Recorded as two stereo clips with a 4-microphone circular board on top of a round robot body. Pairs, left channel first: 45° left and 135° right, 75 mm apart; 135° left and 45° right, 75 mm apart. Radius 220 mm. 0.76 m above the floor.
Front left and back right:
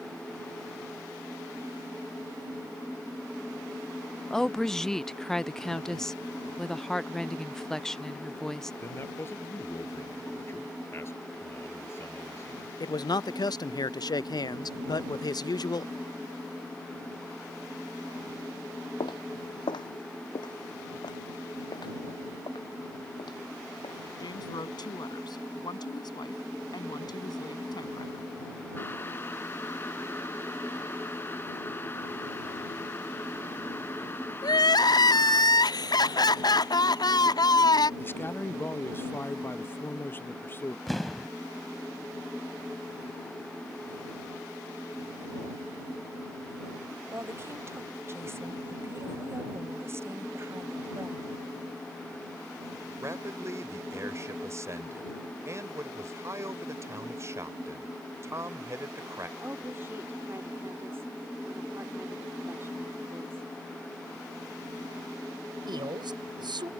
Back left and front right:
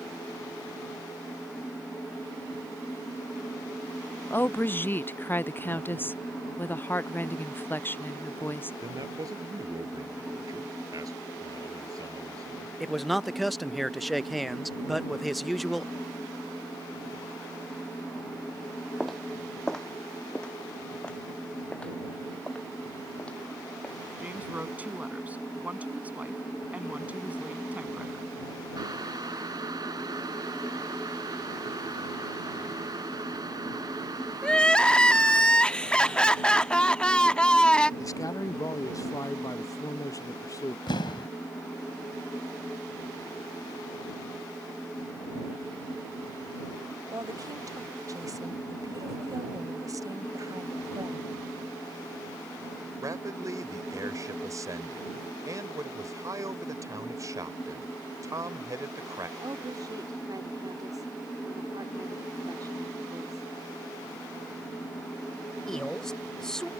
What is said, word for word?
Oh, Brigitte, cried the Countess, with a heart-rending inflection in her voice. Then that wasn't you, Lord Richard? Asked Anne in some uneasiness. It was not the custom here to shake hands, but with his usual... James wrote two letters, one to his wife and one to his lady typewriter. The scattering volley was fired by the foremost of the pursuit. While the king talked to Jason, a beautiful young woman was standing behind the throne. Rapidly, the airship ascended, and when it was high over the town of Shopton, Tom headed the craft. Oh, Brigitte, cried the Countess, with a heart-rending inflection in her voice. Eels? Soup?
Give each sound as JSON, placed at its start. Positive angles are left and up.
{"t": 4.3, "sound": "a woman speaking", "azimuth_deg": 120}
{"t": 8.8, "sound": "a man speaking", "azimuth_deg": -10}
{"t": 12.8, "sound": "a man speaking", "azimuth_deg": 45}
{"t": 19.0, "sound": "footsteps", "azimuth_deg": 45}
{"t": 24.2, "sound": "a woman speaking", "azimuth_deg": 25}
{"t": 28.8, "sound": "boiling", "azimuth_deg": -15}
{"t": 34.4, "sound": "crying", "azimuth_deg": 60}
{"t": 38.0, "sound": "a man speaking", "azimuth_deg": 100}
{"t": 40.9, "sound": "an explosion", "azimuth_deg": 135}
{"t": 47.1, "sound": "a woman speaking", "azimuth_deg": -80}
{"t": 53.0, "sound": "a man speaking", "azimuth_deg": -85}
{"t": 59.4, "sound": "a woman speaking", "azimuth_deg": -80}
{"t": 65.7, "sound": "a woman speaking", "azimuth_deg": -145}